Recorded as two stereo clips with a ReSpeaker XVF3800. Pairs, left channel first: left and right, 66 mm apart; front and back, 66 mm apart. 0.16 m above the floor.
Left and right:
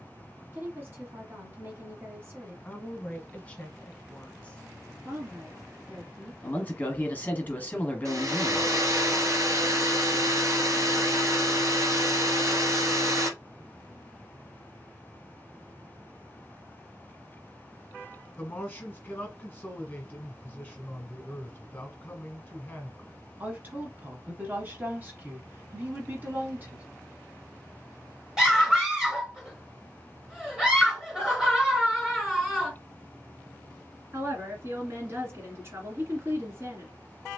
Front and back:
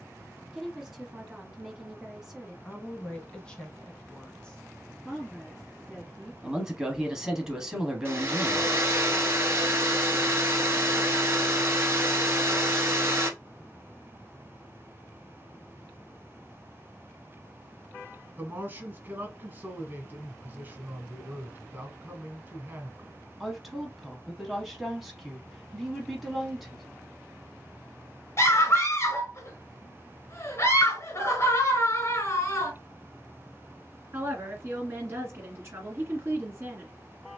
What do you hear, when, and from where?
0.5 s a woman speaking: 100° right, 1.4 m
2.6 s a woman speaking: 55° left, 1.2 m
5.0 s a woman speaking: 90° right, 2.5 m
6.4 s a man speaking: 110° left, 1.1 m
8.1 s a hair dryer: 130° right, 0.8 m
18.4 s a man speaking: 140° left, 1.4 m
23.4 s a woman speaking: 95° right, 1.4 m
28.4 s a scream: 10° right, 1.8 m
34.1 s a woman speaking: 135° right, 2 m